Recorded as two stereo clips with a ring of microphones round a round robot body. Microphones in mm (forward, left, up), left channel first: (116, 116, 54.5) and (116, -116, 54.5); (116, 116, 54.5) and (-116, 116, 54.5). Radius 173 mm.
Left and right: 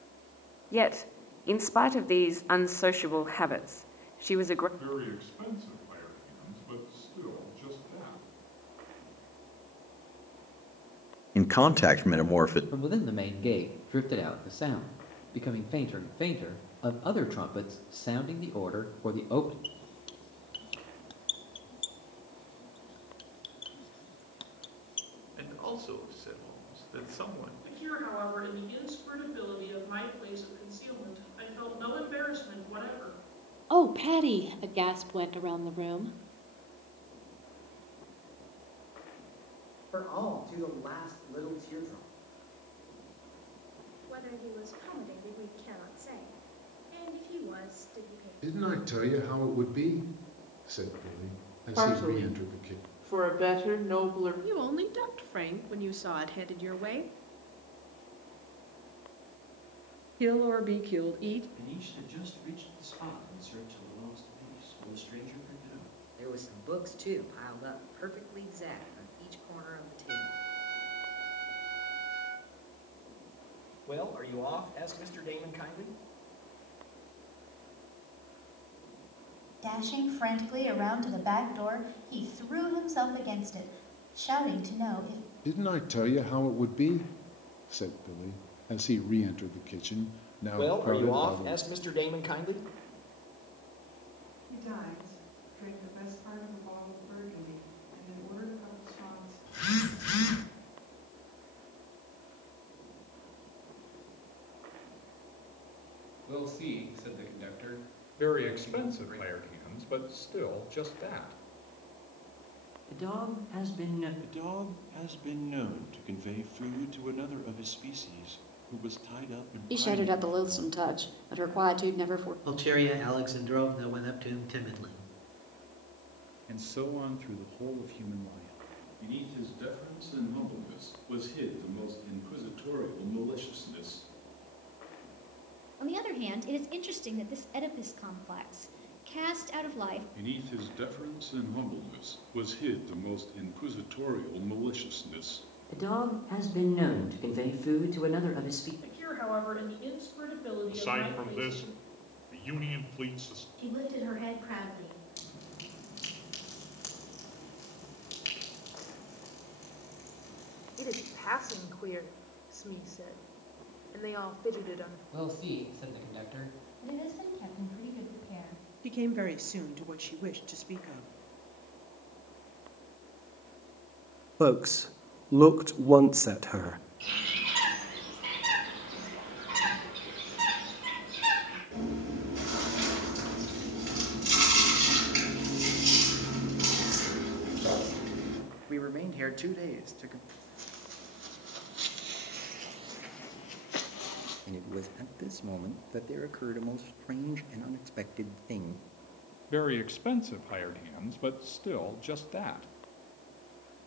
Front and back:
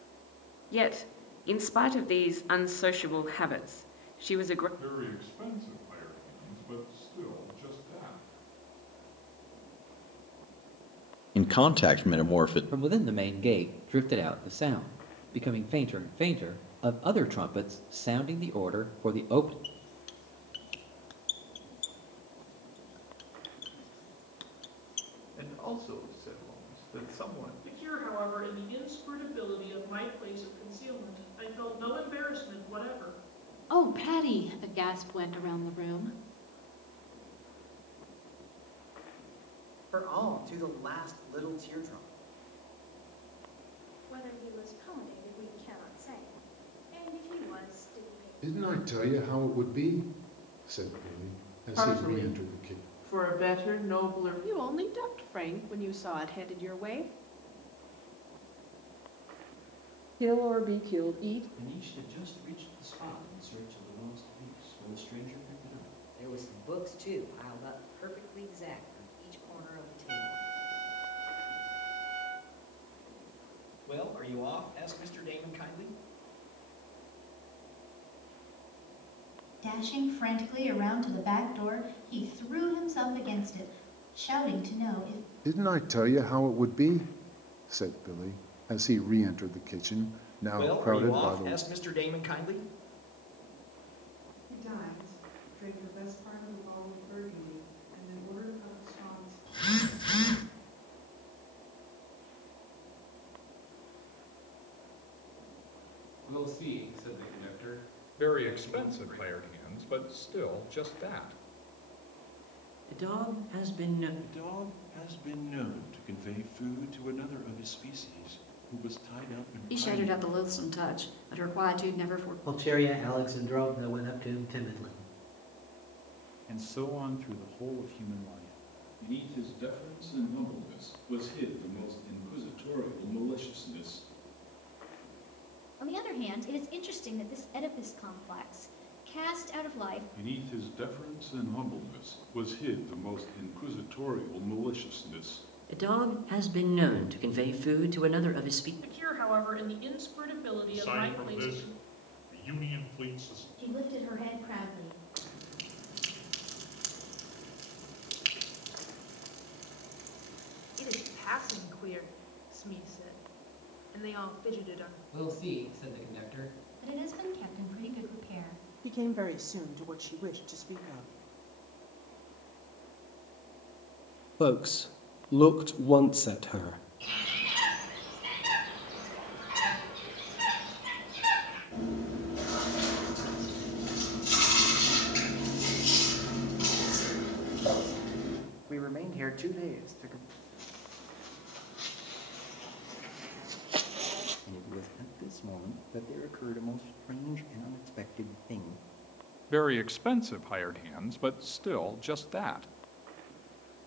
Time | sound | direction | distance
0.7 | a woman speaking | 10° left | 0.9 m
4.8 | a man speaking | 95° right | 5 m
11.3 | a man speaking | 25° left | 0.6 m
12.7 | a man speaking | 140° left | 0.8 m
19.6 | a squeak | 20° left | 0.8 m
25.4 | a man speaking | 80° right | 2 m
27.6 | a woman speaking | 55° right | 8.5 m
33.7 | a woman speaking | 25° right | 1.3 m
39.9 | a man speaking | 170° left | 3 m
44.1 | a woman speaking | 50° right | 3 m
48.4 | a man speaking | 125° right | 1.9 m
51.8 | a woman speaking | 25° right | 2 m
54.4 | a woman speaking | 90° right | 1.1 m
60.2 | a woman speaking | 110° right | 1.0 m
61.6 | a man speaking | 100° right | 5.5 m
66.2 | a man speaking | 60° right | 1.8 m
70.1 | a trumpet | 125° right | 0.7 m
73.9 | a man speaking | 10° left | 3 m
79.6 | a woman speaking | 15° right | 4 m
85.5 | a man speaking | 115° left | 0.7 m
90.6 | a man speaking | 20° left | 2.5 m
94.5 | a woman speaking | 120° right | 4 m
99.5 | a phone buzzing | 70° left | 1.1 m
106.3 | a man speaking | 45° right | 4.5 m
108.2 | a man speaking | 40° left | 2 m
112.9 | a man speaking | straight behind | 1.7 m
114.2 | a man speaking | 40° right | 1.4 m
119.7 | a woman speaking | 20° right | 1.6 m
122.5 | a man speaking | 80° right | 2 m
126.5 | a man speaking | 90° right | 1.2 m
129.0 | a man speaking | 65° right | 7.5 m
135.8 | a woman speaking | 50° right | 1.5 m
140.2 | a man speaking | 85° right | 1.5 m
145.7 | a man speaking | 170° left | 1.6 m
148.8 | a woman speaking | 175° left | 2.5 m
150.7 | a man speaking | 5° left | 2 m
153.6 | a woman speaking | 110° right | 3.5 m
155.2 | dripping | 170° left | 2.5 m
160.8 | a woman speaking | 15° left | 1.8 m
165.1 | a man speaking | 20° right | 4.5 m
166.8 | a woman speaking | 170° left | 3.5 m
168.8 | a woman speaking | 115° right | 0.9 m
174.4 | a man speaking | 25° right | 0.6 m
177.0 | a bird | 105° right | 6.5 m
181.7 | chewing | 55° right | 8 m
188.7 | a man speaking | 100° right | 1.2 m
190.3 | footsteps | 55° right | 2.5 m
194.5 | a man speaking | 50° right | 0.8 m
199.5 | a man speaking | 90° left | 0.6 m